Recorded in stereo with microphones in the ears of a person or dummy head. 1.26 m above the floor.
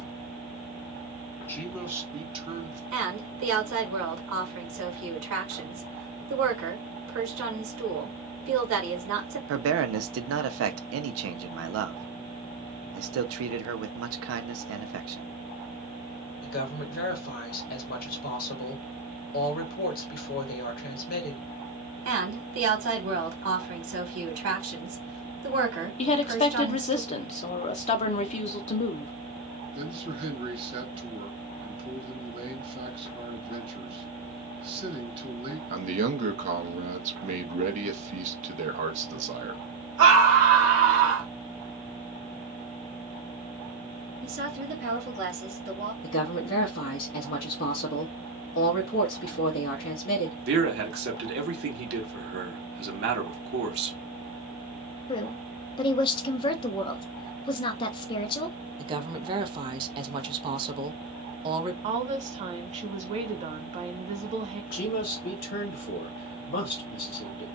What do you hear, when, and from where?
1.5 s a man speaking: 10° left (ahead or behind), 0.7 m; by 2.8 s 45° right (ahead or behind), 1.0 m
2.9 s a woman speaking: 65° right (ahead or behind), 1.0 m
9.5 s a man speaking: 75° right (ahead or behind), 0.5 m
16.4 s a woman speaking: 50° left (ahead or behind), 1.1 m
22.1 s a woman speaking: 75° right (ahead or behind), 1.1 m
26.0 s a woman speaking: 40° left (ahead or behind), 0.5 m
29.7 s a man speaking: 30° right (ahead or behind), 1.4 m
35.7 s a man speaking: 35° right (ahead or behind), 0.6 m
40.0 s a scream: 70° right (ahead or behind), 1.0 m
44.2 s a woman speaking: 50° right (ahead or behind), 0.9 m
46.0 s a woman speaking: 45° left (ahead or behind), 0.7 m
50.5 s a man speaking: 50° right (ahead or behind), 0.9 m
55.1 s a woman speaking: 25° left (ahead or behind), 0.6 m
58.8 s a woman speaking: 20° right (ahead or behind), 0.6 m
61.8 s a woman speaking: 35° right (ahead or behind), 0.6 m
64.7 s a man speaking: 50° left (ahead or behind), 0.9 m